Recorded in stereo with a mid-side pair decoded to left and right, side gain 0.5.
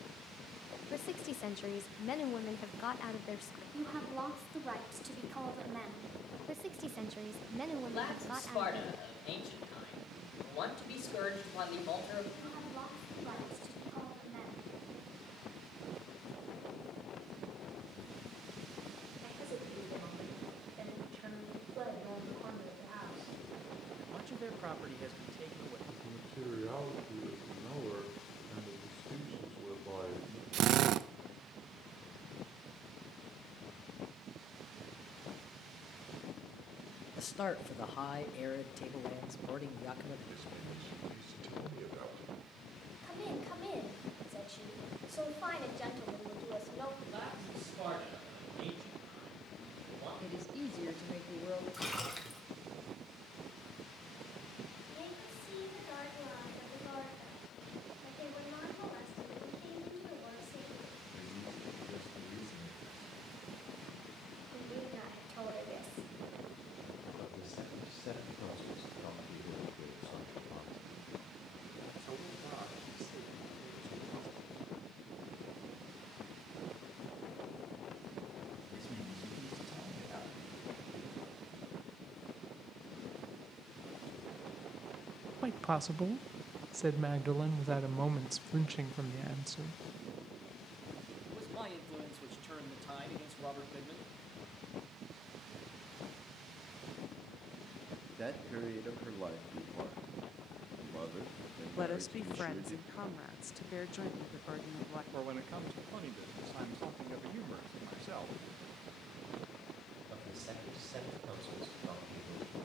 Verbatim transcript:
For sixty centuries, men and women have got out of their school. You have lost the right to be called a man. For sixty centuries, men and women have got out of their school. Of ancient time, want to be scourged upon the altar of... You have lost the right to be called a man. I hesitated a moment, and then turned and fled around the corner of the house. Much of their property has been taken away. The materiality of the knower and the distinctions whereby a start for the high, arid tablelands bordering Yakima Bay. Used to tell me about them. Come in, come in, said she. So fine a gentleman will do us no good. That is Sparta, ancient time. It is easier to make the world. They could see the dark line of the garden, but they were not molested and came into the world safely. They used to possess the reason. We need not have told her this. But the seven Gospels come to the Holy Spirit Son of God. So will God save the This man is used to tell me about it. Quite possible, said Magdalene without a moment's flinching from the answer. It was my influence which turned the tide against Robert Goodman. That period of her life before mother. Let us be friends and comrades to bear jointly the burden of life. For when it comes to funny business, I'm something of a humorist myself. Of the seventh Gospels come to the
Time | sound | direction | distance
0.9 | a woman speaking | 60° left | 0.8 m
3.7 | a woman speaking | 25° right | 2.5 m
6.5 | a woman speaking | 30° right | 0.7 m
7.9 | a man speaking | 65° left | 5 m
12.3 | a woman speaking | 65° right | 9.5 m
19.2 | a woman speaking | 60° right | 5 m
24.0 | a man speaking | 40° right | 1.4 m
25.9 | a man speaking | 20° right | 3 m
30.5 | a drill | 70° right | 0.5 m
37.2 | a man speaking | 50° left | 1.3 m
40.3 | a man speaking | 65° right | 3.5 m
43.0 | a woman speaking | 5° left | 5 m
47.0 | a man speaking | 70° right | 5.5 m
50.2 | a woman speaking | 20° left | 2 m
51.7 | a splash | 5° left | 5 m
54.9 | a woman speaking | 65° left | 9 m
61.1 | a man speaking | 45° left | 4.5 m
64.5 | a woman speaking | 60° right | 6 m
67.2 | a man speaking | 70° left | 1.6 m
72.0 | a man speaking | 65° right | 3.5 m
78.7 | a man speaking | 5° right | 8 m
85.4 | a woman speaking | 25° right | 0.7 m
91.3 | a man speaking | 10° right | 2.5 m
98.0 | a man speaking | 25° right | 1.8 m
101.8 | a woman speaking | 50° left | 0.6 m
105.1 | a man speaking | 60° right | 1.1 m
110.1 | a man speaking | 60° right | 5 m